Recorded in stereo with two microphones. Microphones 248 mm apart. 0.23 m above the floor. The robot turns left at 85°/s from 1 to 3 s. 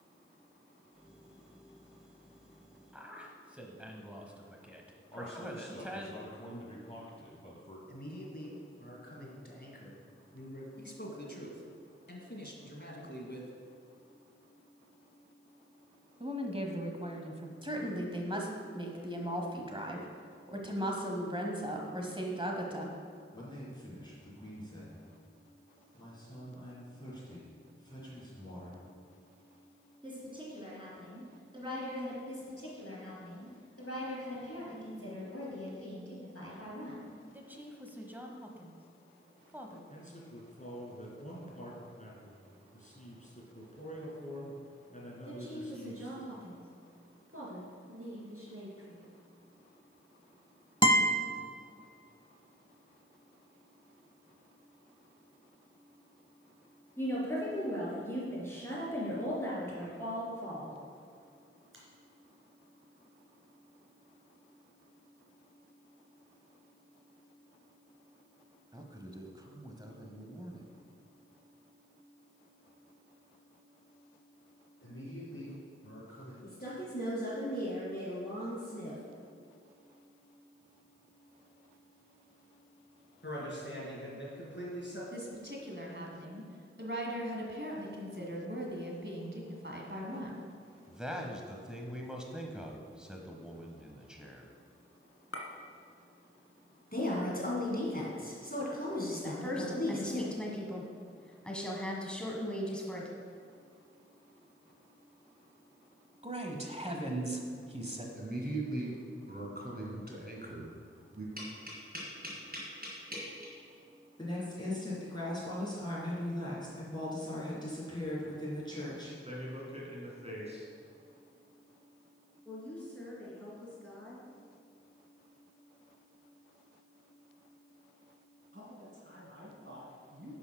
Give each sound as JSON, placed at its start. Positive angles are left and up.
{"t": 2.9, "sound": "a man speaking", "side_deg": -5, "distance_m": 1.2}
{"t": 5.1, "sound": "a man speaking", "side_deg": 25, "distance_m": 1.2}
{"t": 7.9, "sound": "a man speaking", "side_deg": 45, "distance_m": 2.0}
{"t": 10.8, "sound": "a man speaking", "side_deg": 45, "distance_m": 1.6}
{"t": 16.2, "sound": "a woman speaking", "side_deg": -25, "distance_m": 1.1}
{"t": 17.6, "sound": "a woman speaking", "side_deg": -20, "distance_m": 1.2}
{"t": 23.3, "sound": "a man speaking", "side_deg": 20, "distance_m": 4.0}
{"t": 30.0, "sound": "a woman speaking", "side_deg": -20, "distance_m": 3.0}
{"t": 32.3, "sound": "a woman speaking", "side_deg": 70, "distance_m": 3.5}
{"t": 37.3, "sound": "a woman speaking", "side_deg": -10, "distance_m": 1.0}
{"t": 39.9, "sound": "a man speaking", "side_deg": 30, "distance_m": 2.5}
{"t": 45.2, "sound": "a woman speaking", "side_deg": -70, "distance_m": 3.5}
{"t": 50.8, "sound": "a guitar", "side_deg": 20, "distance_m": 0.7}
{"t": 57.0, "sound": "a woman speaking", "side_deg": 10, "distance_m": 3.5}
{"t": 61.7, "sound": "a finger snap", "side_deg": -60, "distance_m": 3.0}
{"t": 68.7, "sound": "a man speaking", "side_deg": -15, "distance_m": 1.1}
{"t": 74.8, "sound": "a man speaking", "side_deg": 60, "distance_m": 3.5}
{"t": 76.4, "sound": "a woman speaking", "side_deg": 35, "distance_m": 3.0}
{"t": 83.2, "sound": "a man speaking", "side_deg": 50, "distance_m": 3.5}
{"t": 85.1, "sound": "a woman speaking", "side_deg": -50, "distance_m": 1.7}
{"t": 90.9, "sound": "a man speaking", "side_deg": -5, "distance_m": 1.0}
{"t": 95.3, "sound": "a clink", "side_deg": 65, "distance_m": 1.4}
{"t": 96.9, "sound": "a woman speaking", "side_deg": 40, "distance_m": 2.5}
{"t": 99.2, "sound": "a woman speaking", "side_deg": 5, "distance_m": 1.4}
{"t": 106.2, "sound": "a man speaking", "side_deg": -25, "distance_m": 1.1}
{"t": 108.2, "sound": "a man speaking", "side_deg": -40, "distance_m": 2.5}
{"t": 111.4, "sound": "tapping", "side_deg": -40, "distance_m": 3.0}
{"t": 114.2, "sound": "a woman speaking", "side_deg": 20, "distance_m": 4.0}
{"t": 119.2, "sound": "a man speaking", "side_deg": -25, "distance_m": 2.5}
{"t": 122.5, "sound": "a woman speaking", "side_deg": 5, "distance_m": 3.5}
{"t": 128.5, "sound": "a man speaking", "side_deg": -55, "distance_m": 1.6}